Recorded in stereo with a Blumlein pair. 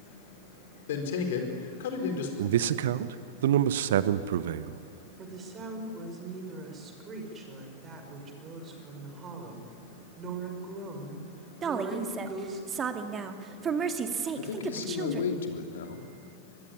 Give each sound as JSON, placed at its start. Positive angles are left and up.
{"t": 0.9, "sound": "a man speaking", "azimuth_deg": 55, "distance_m": 5.0}
{"t": 2.4, "sound": "a man speaking", "azimuth_deg": -55, "distance_m": 1.1}
{"t": 5.2, "sound": "a woman speaking", "azimuth_deg": -25, "distance_m": 5.5}
{"t": 11.6, "sound": "a woman speaking", "azimuth_deg": -25, "distance_m": 2.5}
{"t": 14.4, "sound": "a man speaking", "azimuth_deg": 65, "distance_m": 3.0}